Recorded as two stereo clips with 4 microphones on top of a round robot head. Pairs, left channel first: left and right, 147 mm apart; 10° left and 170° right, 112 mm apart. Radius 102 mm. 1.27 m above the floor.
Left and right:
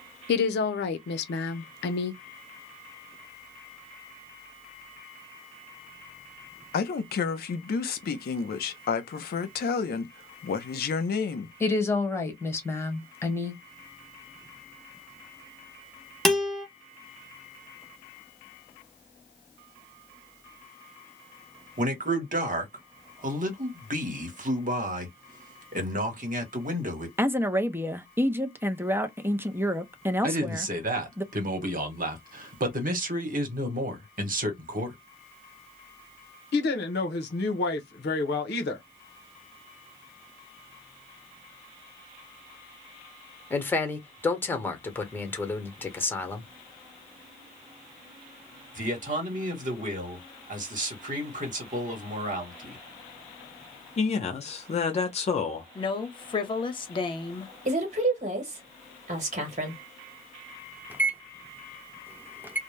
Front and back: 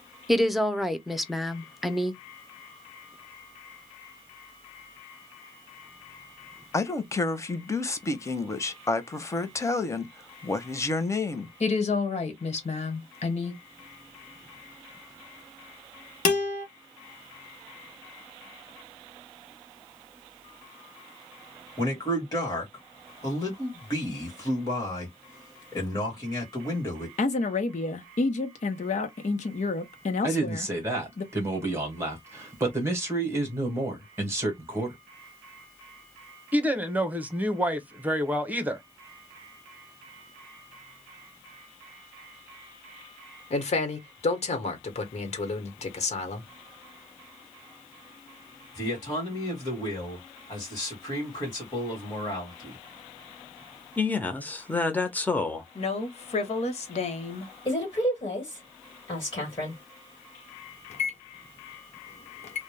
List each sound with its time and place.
0.3 s a woman speaking: 100° left, 0.5 m
6.7 s a woman speaking: 75° left, 0.7 m
11.6 s a woman speaking: 15° left, 1.2 m
16.2 s a guitar: straight ahead, 1.0 m
21.8 s a man speaking: 60° right, 1.1 m
27.2 s a woman speaking: 15° right, 0.6 m
30.2 s a man speaking: 105° right, 1.1 m
36.5 s a woman speaking: 110° left, 0.8 m
43.5 s a man speaking: 15° left, 1.0 m
48.7 s a man speaking: 55° right, 1.1 m
54.0 s a man speaking: 80° left, 0.7 m
55.8 s a woman speaking: 30° left, 0.9 m
57.6 s a woman speaking: 50° right, 1.2 m
60.9 s a microwave: 15° right, 0.5 m